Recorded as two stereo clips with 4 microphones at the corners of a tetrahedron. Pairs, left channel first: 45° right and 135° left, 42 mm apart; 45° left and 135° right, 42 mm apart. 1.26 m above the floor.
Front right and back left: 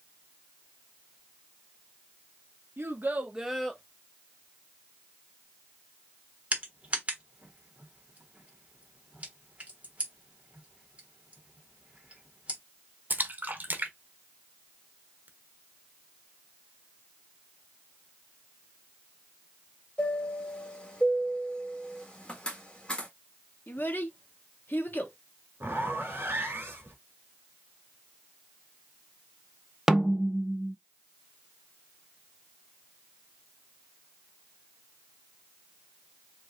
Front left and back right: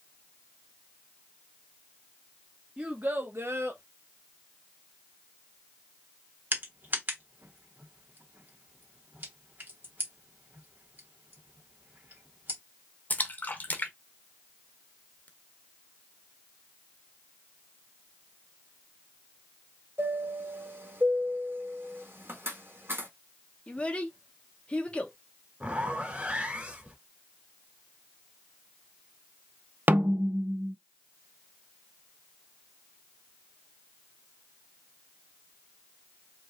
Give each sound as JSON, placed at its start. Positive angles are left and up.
{"t": 2.8, "sound": "a child speaking", "azimuth_deg": 165, "distance_m": 0.9}
{"t": 6.5, "sound": "crushing", "azimuth_deg": -165, "distance_m": 1.5}
{"t": 13.1, "sound": "a splash", "azimuth_deg": 95, "distance_m": 0.8}
{"t": 20.0, "sound": "a chime", "azimuth_deg": -105, "distance_m": 1.5}
{"t": 23.7, "sound": "a child speaking", "azimuth_deg": -15, "distance_m": 1.1}
{"t": 25.6, "sound": "a zipper", "azimuth_deg": 165, "distance_m": 2.0}
{"t": 29.9, "sound": "a snare drum", "azimuth_deg": -140, "distance_m": 0.5}